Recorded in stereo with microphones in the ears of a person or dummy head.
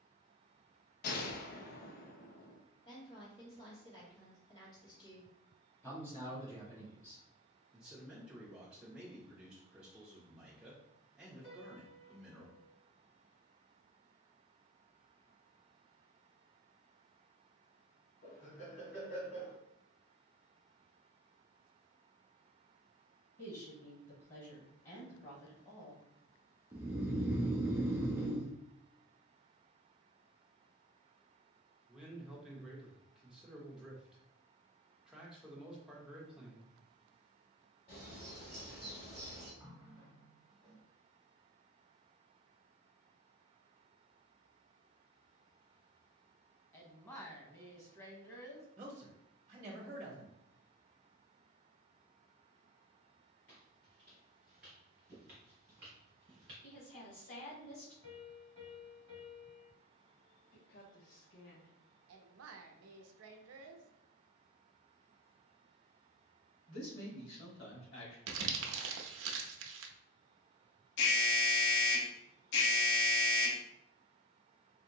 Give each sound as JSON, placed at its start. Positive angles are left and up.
{"t": 1.0, "sound": "a gunshot", "side_deg": 55, "distance_m": 0.5}
{"t": 2.9, "sound": "a woman speaking", "side_deg": 30, "distance_m": 1.5}
{"t": 5.8, "sound": "a man speaking", "side_deg": 20, "distance_m": 1.2}
{"t": 7.7, "sound": "a man speaking", "side_deg": -5, "distance_m": 0.6}
{"t": 11.4, "sound": "a piano", "side_deg": 20, "distance_m": 0.9}
{"t": 18.2, "sound": "laughter", "side_deg": 50, "distance_m": 1.7}
{"t": 23.4, "sound": "a woman speaking", "side_deg": 35, "distance_m": 1.0}
{"t": 26.7, "sound": "snoring", "side_deg": -10, "distance_m": 0.5}
{"t": 31.9, "sound": "a man speaking", "side_deg": -5, "distance_m": 1.0}
{"t": 37.9, "sound": "a bird", "side_deg": 20, "distance_m": 1.6}
{"t": 39.6, "sound": "a running tap", "side_deg": -10, "distance_m": 1.7}
{"t": 46.7, "sound": "a woman speaking", "side_deg": 15, "distance_m": 0.8}
{"t": 48.8, "sound": "a man speaking", "side_deg": -25, "distance_m": 1.0}
{"t": 53.5, "sound": "footsteps", "side_deg": 15, "distance_m": 2.0}
{"t": 56.6, "sound": "a woman speaking", "side_deg": 65, "distance_m": 1.9}
{"t": 58.0, "sound": "a piano", "side_deg": 20, "distance_m": 1.4}
{"t": 60.5, "sound": "a woman speaking", "side_deg": 50, "distance_m": 0.8}
{"t": 62.1, "sound": "a woman speaking", "side_deg": -80, "distance_m": 0.6}
{"t": 66.7, "sound": "a man speaking", "side_deg": 65, "distance_m": 1.6}
{"t": 68.3, "sound": "crumpling", "side_deg": -80, "distance_m": 0.6}
{"t": 71.0, "sound": "an alarm", "side_deg": 70, "distance_m": 0.7}